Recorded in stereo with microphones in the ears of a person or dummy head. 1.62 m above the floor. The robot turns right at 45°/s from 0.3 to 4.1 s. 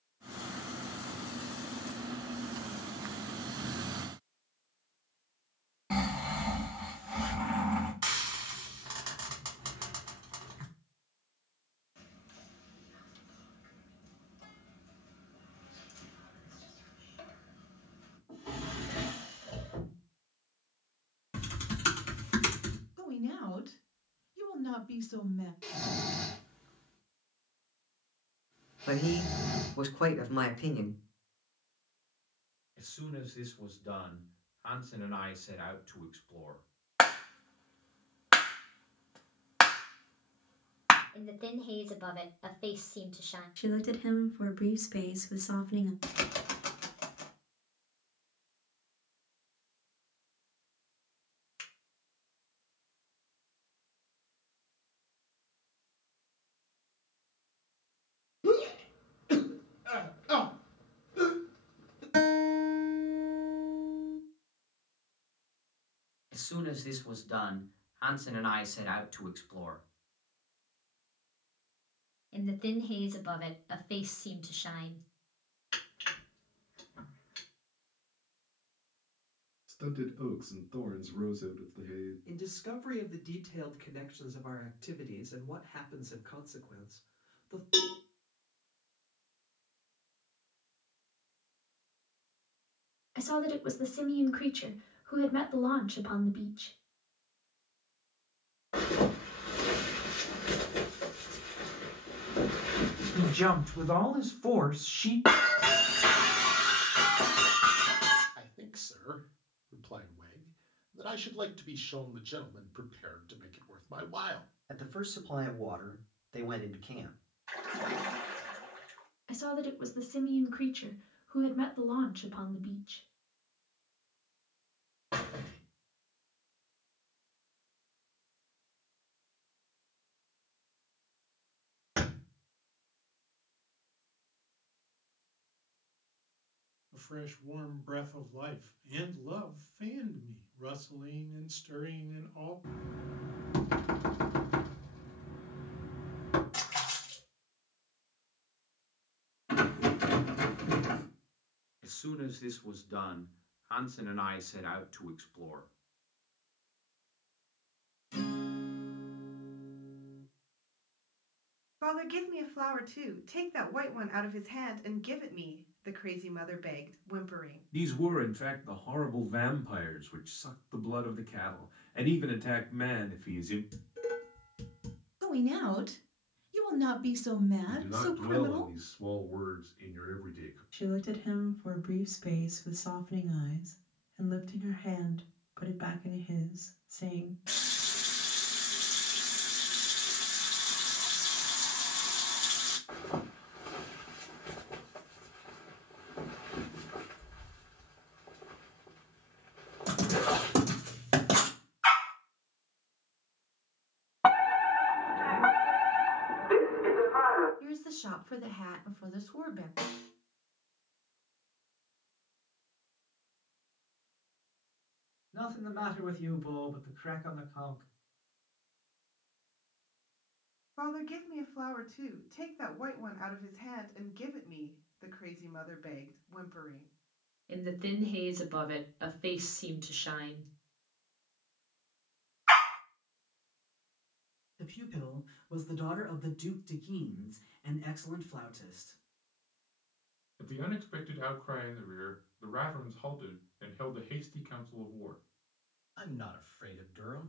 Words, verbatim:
Going out? You will not be so mad. But he was quite of my opinion. As soon as this was done, Hansen and I set out to explore. In the thin haze above it, a face seemed to shine. She looked at him for a brief space with softening. As soon as this was done, Hansen and I set out to explore. In the thin haze above it, a face seemed to shine. Stunted oaks and thorns rose out of the haze. In discovery of the detailed connections of our activities and what happens in consequence, the I saw that it was the simian creature who had met the launch upon the beach. He jumped with all his force. She... I think, sir, replied Wegg, that I should like to be shown the gentleman prepared to make it worth my while. At the first supply of water, they went into camp. I saw that it was the simian creature who had met the launch upon the beach. A fresh, warm breath of life and love fanned me, rustling and stirring in all. As soon as this was done, Hansen and I set out to explore. Father, give me a flower too. Take that white one out of his hand and give it me, the crazy mother begged, whimpering. These were, in fact, the horrible vampires which sucked the blood of the cattle, and even attack man if he is imp... Going out? You will not be so mad, do not so dwell criminal. On these small words in your everyday... She looked at him for a brief space with softening eyes, and lifting her hand, put it back into his, saying... Here's the shop for the hat and for the sword-bearer. Nothing the matter with you, Bo, but the crack on the conch. Father, give me a flower too. Take that white one out of his hand and give it me, the crazy mother begged, whimpering. In the thin haze above it, a face seemed to shine. The pupil was the daughter of the Duc de Guines, an excellent flautist. At the unexpected outcry in the rear, the Raturans halted and held a hasty council of war. I'm not afraid of Durham.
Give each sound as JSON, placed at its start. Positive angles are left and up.
{"t": 5.9, "sound": "snoring", "side_deg": -5, "distance_m": 1.3}
{"t": 8.0, "sound": "frying", "side_deg": -20, "distance_m": 1.1}
{"t": 11.9, "sound": "whispering", "side_deg": 55, "distance_m": 0.7}
{"t": 18.3, "sound": "a drawer", "side_deg": 15, "distance_m": 1.6}
{"t": 21.3, "sound": "typing on a keyboard", "side_deg": 30, "distance_m": 0.8}
{"t": 23.0, "sound": "a woman speaking", "side_deg": 65, "distance_m": 0.5}
{"t": 25.6, "sound": "snoring", "side_deg": 5, "distance_m": 0.7}
{"t": 28.9, "sound": "a man speaking", "side_deg": 80, "distance_m": 0.7}
{"t": 32.8, "sound": "a man speaking", "side_deg": 35, "distance_m": 1.3}
{"t": 37.0, "sound": "a clap", "side_deg": 0, "distance_m": 0.6}
{"t": 41.1, "sound": "a woman speaking", "side_deg": 5, "distance_m": 0.7}
{"t": 43.6, "sound": "a woman speaking", "side_deg": 65, "distance_m": 0.5}
{"t": 46.0, "sound": "a bird", "side_deg": 60, "distance_m": 0.6}
{"t": 51.6, "sound": "a finger snap", "side_deg": 30, "distance_m": 1.2}
{"t": 58.4, "sound": "a shout", "side_deg": 45, "distance_m": 0.6}
{"t": 62.1, "sound": "a guitar", "side_deg": -60, "distance_m": 0.7}
{"t": 66.3, "sound": "a man speaking", "side_deg": 85, "distance_m": 1.0}
{"t": 72.3, "sound": "a woman speaking", "side_deg": 50, "distance_m": 0.6}
{"t": 75.7, "sound": "crushing", "side_deg": 25, "distance_m": 1.1}
{"t": 79.7, "sound": "a man speaking", "side_deg": -35, "distance_m": 1.3}
{"t": 82.2, "sound": "a man speaking", "side_deg": 45, "distance_m": 1.1}
{"t": 87.7, "sound": "a cowbell", "side_deg": -10, "distance_m": 1.5}
{"t": 93.2, "sound": "a woman speaking", "side_deg": 40, "distance_m": 1.3}
{"t": 98.7, "sound": "a zipper", "side_deg": 40, "distance_m": 1.5}
{"t": 103.2, "sound": "a woman speaking", "side_deg": 0, "distance_m": 0.9}
{"t": 105.2, "sound": "breaking glass", "side_deg": 5, "distance_m": 0.7}
{"t": 108.3, "sound": "a man speaking", "side_deg": -25, "distance_m": 0.6}
{"t": 114.7, "sound": "a man speaking", "side_deg": -25, "distance_m": 0.9}
{"t": 117.5, "sound": "a splash", "side_deg": -15, "distance_m": 1.1}
{"t": 119.3, "sound": "a woman speaking", "side_deg": 65, "distance_m": 0.6}
{"t": 125.1, "sound": "a squeak", "side_deg": -15, "distance_m": 1.4}
{"t": 132.0, "sound": "a thud", "side_deg": -10, "distance_m": 1.2}
{"t": 136.9, "sound": "a man speaking", "side_deg": -75, "distance_m": 0.7}
{"t": 142.6, "sound": "knocking", "side_deg": 50, "distance_m": 0.7}
{"t": 146.5, "sound": "a splash", "side_deg": 35, "distance_m": 1.3}
{"t": 149.5, "sound": "a rattle", "side_deg": 40, "distance_m": 1.0}
{"t": 151.8, "sound": "a man speaking", "side_deg": 60, "distance_m": 0.6}
{"t": 158.1, "sound": "a guitar", "side_deg": 55, "distance_m": 1.0}
{"t": 161.8, "sound": "a woman speaking", "side_deg": -55, "distance_m": 0.5}
{"t": 167.7, "sound": "a man speaking", "side_deg": 35, "distance_m": 1.4}
{"t": 173.7, "sound": "dishes clattering", "side_deg": 45, "distance_m": 1.2}
{"t": 175.2, "sound": "a woman speaking", "side_deg": -55, "distance_m": 0.5}
{"t": 177.7, "sound": "a man speaking", "side_deg": 45, "distance_m": 1.0}
{"t": 180.7, "sound": "a woman speaking", "side_deg": 35, "distance_m": 1.4}
{"t": 187.5, "sound": "a running tap", "side_deg": 30, "distance_m": 0.6}
{"t": 192.9, "sound": "a zipper", "side_deg": 20, "distance_m": 1.2}
{"t": 199.9, "sound": "writing", "side_deg": -35, "distance_m": 1.0}
{"t": 201.8, "sound": "a dog barking", "side_deg": 0, "distance_m": 1.1}
{"t": 204.2, "sound": "a fire alarm", "side_deg": 5, "distance_m": 0.8}
{"t": 207.6, "sound": "a woman speaking", "side_deg": 80, "distance_m": 0.7}
{"t": 209.8, "sound": "a snare drum", "side_deg": 25, "distance_m": 1.1}
{"t": 215.3, "sound": "a man speaking", "side_deg": 55, "distance_m": 0.9}
{"t": 220.8, "sound": "a woman speaking", "side_deg": 20, "distance_m": 0.8}
{"t": 227.5, "sound": "a woman speaking", "side_deg": -45, "distance_m": 0.8}
{"t": 232.5, "sound": "a dog barking", "side_deg": -10, "distance_m": 1.2}
{"t": 234.6, "sound": "a man speaking", "side_deg": 40, "distance_m": 1.3}
{"t": 240.4, "sound": "a man speaking", "side_deg": 40, "distance_m": 1.4}
{"t": 246.0, "sound": "a man speaking", "side_deg": 30, "distance_m": 1.3}